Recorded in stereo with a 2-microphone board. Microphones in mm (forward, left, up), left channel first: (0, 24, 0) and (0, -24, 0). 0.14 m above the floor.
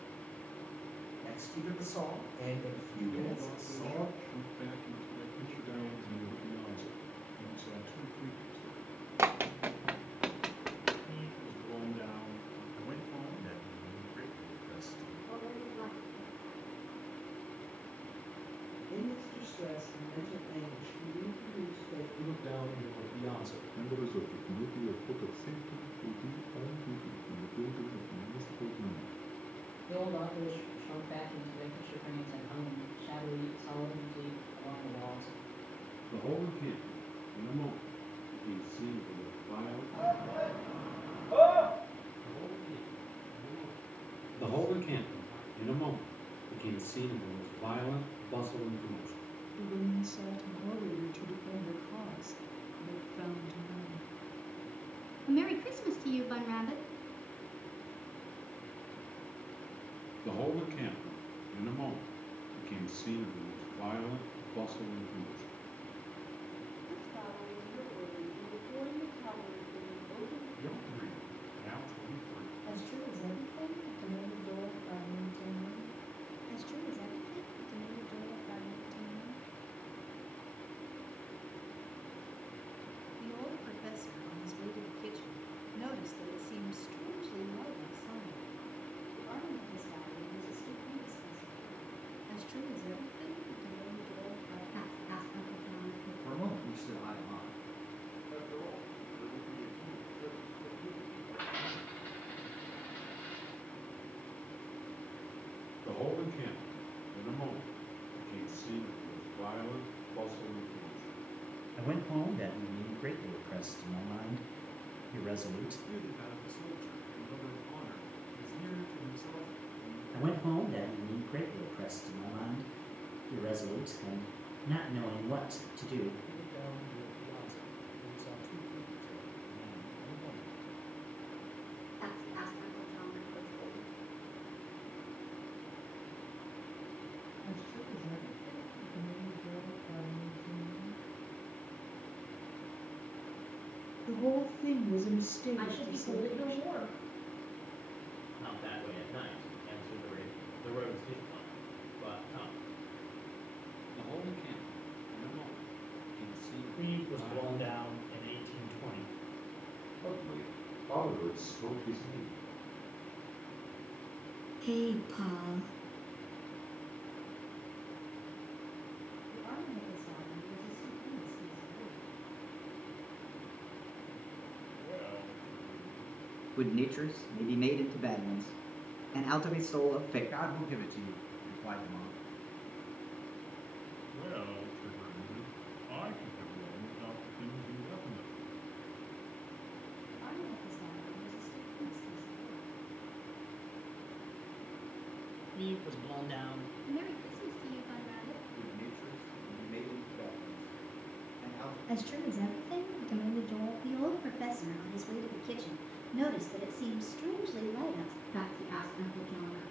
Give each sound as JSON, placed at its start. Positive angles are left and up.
{"t": 1.2, "sound": "a man speaking", "side_deg": 60, "distance_m": 5.5}
{"t": 3.1, "sound": "a man speaking", "side_deg": 15, "distance_m": 1.2}
{"t": 5.4, "sound": "a man speaking", "side_deg": 35, "distance_m": 2.0}
{"t": 9.2, "sound": "running footsteps", "side_deg": -65, "distance_m": 0.6}
{"t": 11.0, "sound": "a man speaking", "side_deg": 30, "distance_m": 5.0}
{"t": 12.8, "sound": "a man speaking", "side_deg": 5, "distance_m": 1.5}
{"t": 15.3, "sound": "a woman speaking", "side_deg": 55, "distance_m": 5.0}
{"t": 18.9, "sound": "a woman speaking", "side_deg": 50, "distance_m": 3.0}
{"t": 22.2, "sound": "a man speaking", "side_deg": 15, "distance_m": 4.0}
{"t": 23.8, "sound": "a man speaking", "side_deg": 30, "distance_m": 1.9}
{"t": 29.9, "sound": "a man speaking", "side_deg": 50, "distance_m": 5.0}
{"t": 36.1, "sound": "a man speaking", "side_deg": 75, "distance_m": 7.0}
{"t": 39.9, "sound": "a shout", "side_deg": 20, "distance_m": 3.0}
{"t": 42.2, "sound": "a man speaking", "side_deg": -25, "distance_m": 3.0}
{"t": 44.4, "sound": "a man speaking", "side_deg": 55, "distance_m": 3.0}
{"t": 49.5, "sound": "a woman speaking", "side_deg": -20, "distance_m": 1.1}
{"t": 55.3, "sound": "a woman speaking", "side_deg": 20, "distance_m": 1.3}
{"t": 60.2, "sound": "a man speaking", "side_deg": 20, "distance_m": 2.5}
{"t": 66.9, "sound": "a woman speaking", "side_deg": 5, "distance_m": 4.0}
{"t": 70.6, "sound": "a man speaking", "side_deg": -10, "distance_m": 3.5}
{"t": 72.7, "sound": "a woman speaking", "side_deg": 60, "distance_m": 3.5}
{"t": 76.5, "sound": "a woman speaking", "side_deg": 5, "distance_m": 2.0}
{"t": 83.2, "sound": "a woman speaking", "side_deg": -20, "distance_m": 1.2}
{"t": 89.2, "sound": "a woman speaking", "side_deg": 60, "distance_m": 5.5}
{"t": 92.3, "sound": "a woman speaking", "side_deg": -25, "distance_m": 1.5}
{"t": 94.7, "sound": "a woman speaking", "side_deg": 60, "distance_m": 2.5}
{"t": 96.2, "sound": "a man speaking", "side_deg": 25, "distance_m": 2.5}
{"t": 98.3, "sound": "a man speaking", "side_deg": 40, "distance_m": 4.0}
{"t": 101.3, "sound": "a dropped coin", "side_deg": 45, "distance_m": 5.5}
{"t": 105.8, "sound": "a man speaking", "side_deg": 65, "distance_m": 6.5}
{"t": 111.8, "sound": "a man speaking", "side_deg": -25, "distance_m": 2.0}
{"t": 115.9, "sound": "a man speaking", "side_deg": 30, "distance_m": 1.6}
{"t": 120.1, "sound": "a man speaking", "side_deg": -20, "distance_m": 3.5}
{"t": 126.3, "sound": "a man speaking", "side_deg": 60, "distance_m": 2.5}
{"t": 132.0, "sound": "a woman speaking", "side_deg": 65, "distance_m": 7.0}
{"t": 137.4, "sound": "a woman speaking", "side_deg": 75, "distance_m": 7.0}
{"t": 144.1, "sound": "a woman speaking", "side_deg": 55, "distance_m": 1.9}
{"t": 145.6, "sound": "a woman speaking", "side_deg": 40, "distance_m": 2.5}
{"t": 148.4, "sound": "a man speaking", "side_deg": 70, "distance_m": 5.0}
{"t": 153.9, "sound": "a man speaking", "side_deg": 20, "distance_m": 2.5}
{"t": 156.8, "sound": "a man speaking", "side_deg": 60, "distance_m": 3.0}
{"t": 160.0, "sound": "a man speaking", "side_deg": 25, "distance_m": 4.5}
{"t": 164.6, "sound": "a woman speaking", "side_deg": 0, "distance_m": 1.3}
{"t": 169.3, "sound": "a woman speaking", "side_deg": 50, "distance_m": 7.0}
{"t": 174.8, "sound": "a man speaking", "side_deg": 60, "distance_m": 2.5}
{"t": 176.6, "sound": "a man speaking", "side_deg": 25, "distance_m": 1.1}
{"t": 180.3, "sound": "a man speaking", "side_deg": 50, "distance_m": 1.8}
{"t": 184.1, "sound": "a man speaking", "side_deg": -30, "distance_m": 1.3}
{"t": 190.1, "sound": "a woman speaking", "side_deg": 75, "distance_m": 5.0}
{"t": 195.6, "sound": "a man speaking", "side_deg": 15, "distance_m": 1.4}
{"t": 196.9, "sound": "a woman speaking", "side_deg": -15, "distance_m": 1.4}
{"t": 198.6, "sound": "a man speaking", "side_deg": 50, "distance_m": 3.0}
{"t": 201.9, "sound": "a woman speaking", "side_deg": 20, "distance_m": 2.0}
{"t": 203.8, "sound": "a woman speaking", "side_deg": -10, "distance_m": 1.7}
{"t": 208.3, "sound": "a woman speaking", "side_deg": 35, "distance_m": 2.0}